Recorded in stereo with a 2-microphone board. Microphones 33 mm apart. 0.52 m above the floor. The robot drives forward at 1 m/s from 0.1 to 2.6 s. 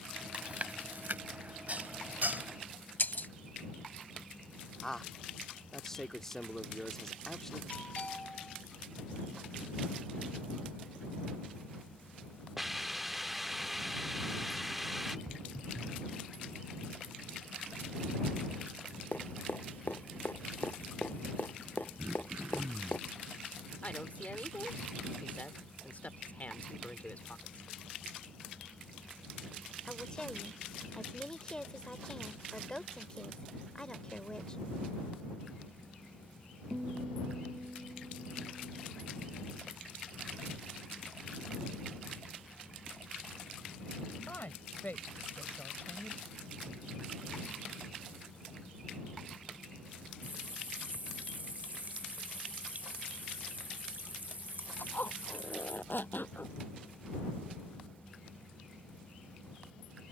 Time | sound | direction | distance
0.3 | chewing | 40° right (ahead or behind) | ?
1.7 | dishes clattering | 50° right (ahead or behind) | ?
3.0 | breaking glass | 70° left (ahead or behind) | ?
4.8 | a man speaking | 15° left (ahead or behind) | ?
7.7 | a doorbell | 45° left (ahead or behind) | ?
12.6 | a hiss | centre (ahead or behind) | ?
15.3 | footsteps | 45° left (ahead or behind) | ?
19.1 | dripping | 75° left (ahead or behind) | ?
22.0 | throat clearing | 65° right (ahead or behind) | ?
23.8 | a woman speaking | 50° left (ahead or behind) | ?
29.9 | a woman speaking | 30° left (ahead or behind) | ?
36.7 | a guitar | 80° right | ?
44.2 | a woman speaking | 60° left (ahead or behind) | ?
50.2 | a running tap | 55° right (ahead or behind) | ?
54.8 | a zipper | 80° left | ?